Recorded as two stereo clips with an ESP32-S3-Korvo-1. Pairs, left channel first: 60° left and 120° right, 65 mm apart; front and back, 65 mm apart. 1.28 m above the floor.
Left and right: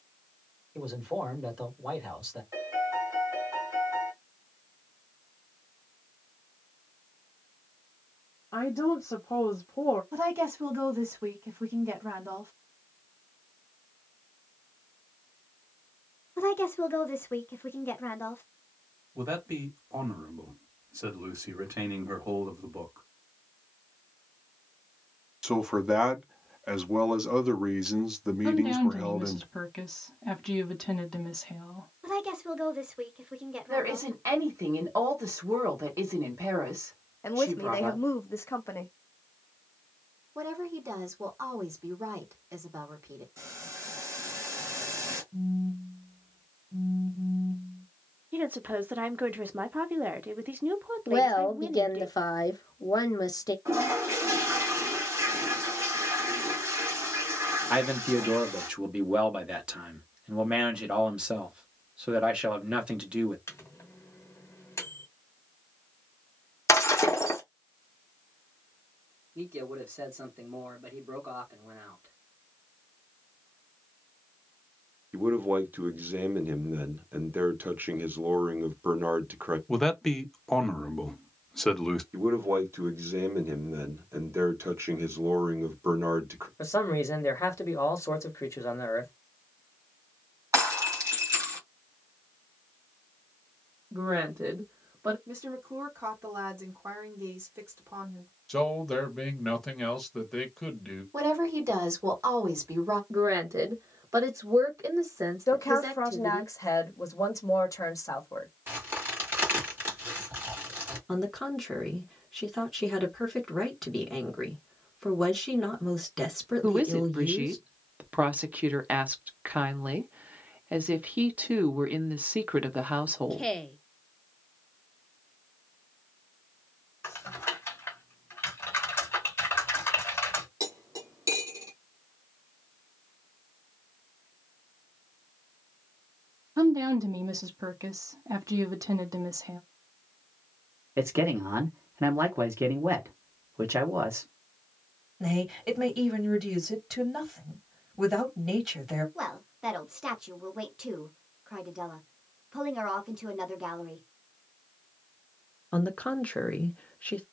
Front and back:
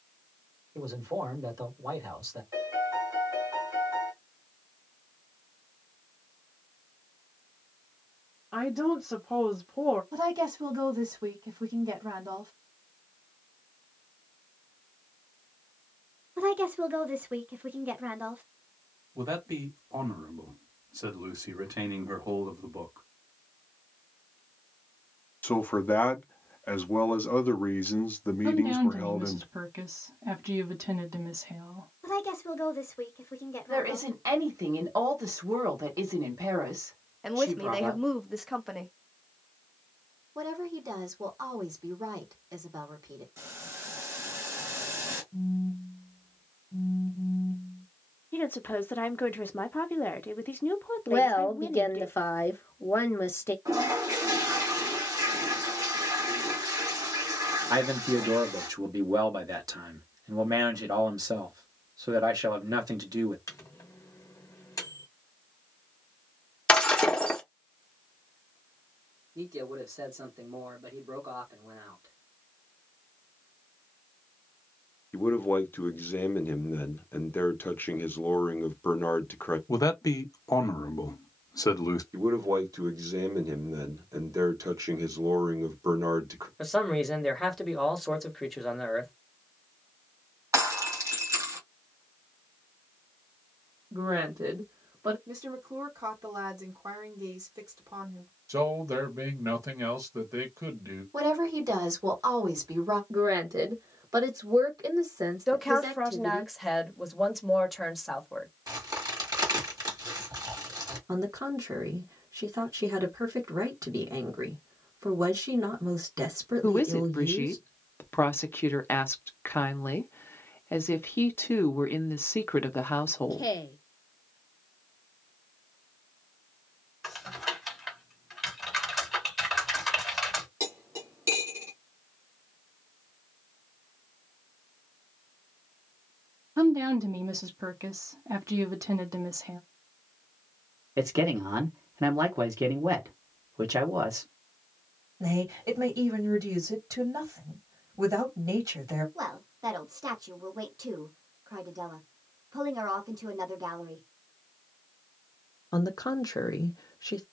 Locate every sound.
0.8 s a man speaking: 165° left, 1.6 m
2.5 s a piano: 155° right, 1.8 m
8.5 s a woman speaking: 90° left, 0.8 m
10.1 s a woman speaking: 170° right, 1.1 m
16.4 s a woman speaking: 115° left, 0.8 m
19.1 s a man speaking: 165° right, 1.7 m
25.4 s a man speaking: 50° right, 0.6 m
28.4 s a woman speaking: 140° left, 1.3 m
32.0 s a woman speaking: 45° right, 0.8 m
33.7 s a woman speaking: 155° right, 1.4 m
37.2 s a woman speaking: 95° left, 0.5 m
40.4 s a woman speaking: 160° right, 1.1 m
43.4 s boiling: 150° right, 2.0 m
45.3 s a phone buzzing: 55° right, 1.0 m
48.3 s a woman speaking: 60° right, 0.5 m
51.1 s a woman speaking: 45° left, 0.7 m
53.6 s a toilet flushing: 160° right, 1.2 m
57.7 s a man speaking: 165° left, 1.1 m
63.5 s a microwave: 20° left, 0.7 m
66.7 s breaking glass: 65° left, 0.9 m
69.3 s a man speaking: 170° right, 1.3 m
75.1 s a man speaking: 60° right, 0.6 m
79.7 s a man speaking: 25° right, 0.6 m
82.1 s a man speaking: 165° right, 1.1 m
86.6 s a man speaking: 85° left, 1.0 m
90.5 s breaking glass: 155° right, 1.8 m
93.9 s a woman speaking: 170° right, 1.1 m
95.3 s a woman speaking: 170° right, 1.4 m
98.5 s a man speaking: 145° left, 1.2 m
101.1 s a woman speaking: 160° right, 1.5 m
103.1 s a woman speaking: 160° right, 1.1 m
105.5 s a woman speaking: 90° left, 0.9 m
108.7 s a crack: 175° right, 1.6 m
111.1 s a woman speaking: 150° left, 1.6 m
116.6 s a woman speaking: 55° right, 0.6 m
123.3 s a woman speaking: 25° right, 0.6 m
127.0 s typing on a keyboard: 90° left, 1.1 m
130.6 s cutlery clinking: 145° right, 1.1 m
136.6 s a woman speaking: 150° right, 0.6 m
141.0 s a man speaking: 165° right, 0.9 m
145.2 s a woman speaking: 155° left, 1.8 m
149.2 s a woman speaking: 160° left, 0.9 m
155.7 s a woman speaking: 10° right, 0.6 m